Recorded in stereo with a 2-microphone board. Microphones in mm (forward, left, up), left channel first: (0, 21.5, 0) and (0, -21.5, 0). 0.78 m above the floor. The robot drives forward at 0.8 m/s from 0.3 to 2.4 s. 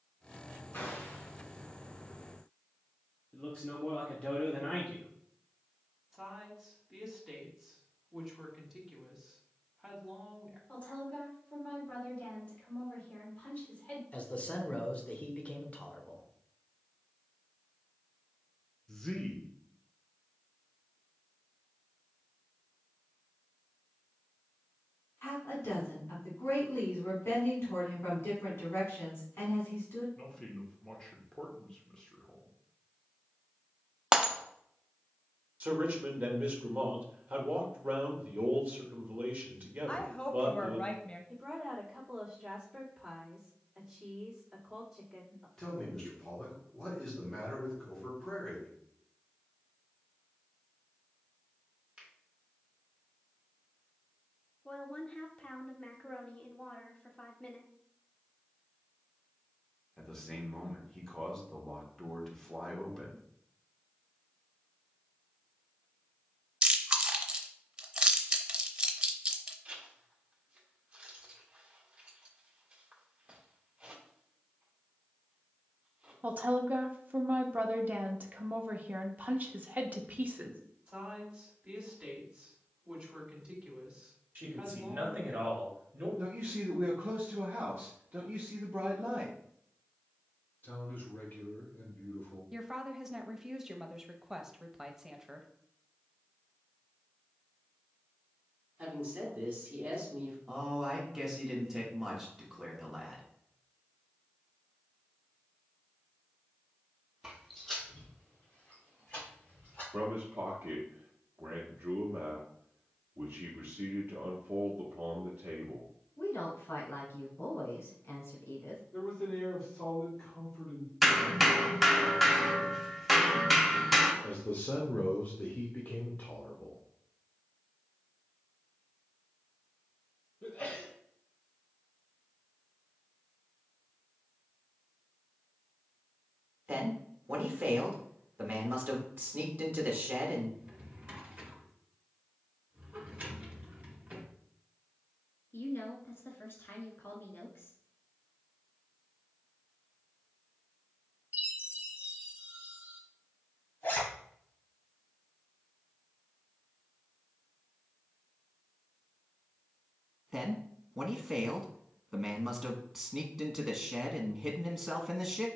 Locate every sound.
0.7 s a gunshot: 60° left (ahead or behind), 1.9 m; by 1.3 s 50° left (ahead or behind), 2 m
3.3 s a man speaking: 25° left (ahead or behind), 0.8 m
6.1 s a woman speaking: 5° right (ahead or behind), 1.3 m
10.7 s a woman speaking: 30° left (ahead or behind), 2 m
14.1 s a man speaking: 30° left (ahead or behind), 0.8 m
18.9 s a man speaking: 10° left (ahead or behind), 0.5 m
25.2 s a woman speaking: 70° left (ahead or behind), 1.8 m
30.2 s a man speaking: 15° left (ahead or behind), 0.8 m
34.1 s breaking glass: 15° right (ahead or behind), 0.6 m
35.6 s a man speaking: 45° right (ahead or behind), 1.0 m
39.9 s a woman speaking: 25° left (ahead or behind), 0.5 m
41.3 s a woman speaking: 20° right (ahead or behind), 1.9 m
45.6 s a man speaking: 10° left (ahead or behind), 1.7 m
52.0 s a finger snap: 20° right (ahead or behind), 1.6 m
54.6 s a woman speaking: 25° left (ahead or behind), 0.8 m
60.0 s a man speaking: 10° left (ahead or behind), 1.1 m
66.6 s chewing: 20° right (ahead or behind), 0.6 m
69.7 s a zipper: 30° right (ahead or behind), 1.4 m
76.2 s a woman speaking: 40° right (ahead or behind), 0.6 m
80.9 s a woman speaking: 30° right (ahead or behind), 2 m
84.3 s a man speaking: 45° right (ahead or behind), 1.4 m
86.2 s a man speaking: 40° right (ahead or behind), 0.7 m
90.6 s a man speaking: 45° left (ahead or behind), 1.8 m
92.5 s a woman speaking: 10° right (ahead or behind), 0.6 m
98.8 s a woman speaking: 35° right (ahead or behind), 1.4 m
100.5 s a man speaking: 10° right (ahead or behind), 1.1 m
107.2 s footsteps: 10° right (ahead or behind), 1.0 m; by 109.8 s 35° left (ahead or behind), 3 m
109.9 s a man speaking: 45° right (ahead or behind), 0.9 m
116.2 s a woman speaking: 70° left (ahead or behind), 2 m
118.9 s a man speaking: 10° left (ahead or behind), 2 m
121.0 s hammering: centre (ahead or behind), 0.7 m
124.2 s a man speaking: 45° left (ahead or behind), 0.6 m
130.4 s a sneeze: 30° left (ahead or behind), 1.0 m
136.7 s a man speaking: 45° right (ahead or behind), 1.1 m
140.6 s a drawer: 35° right (ahead or behind), 1.4 m
145.5 s a woman speaking: 60° left (ahead or behind), 1.1 m
151.3 s a chime: 45° right (ahead or behind), 1.0 m
153.8 s a zipper: 45° left (ahead or behind), 1.3 m
160.3 s a man speaking: 15° right (ahead or behind), 0.7 m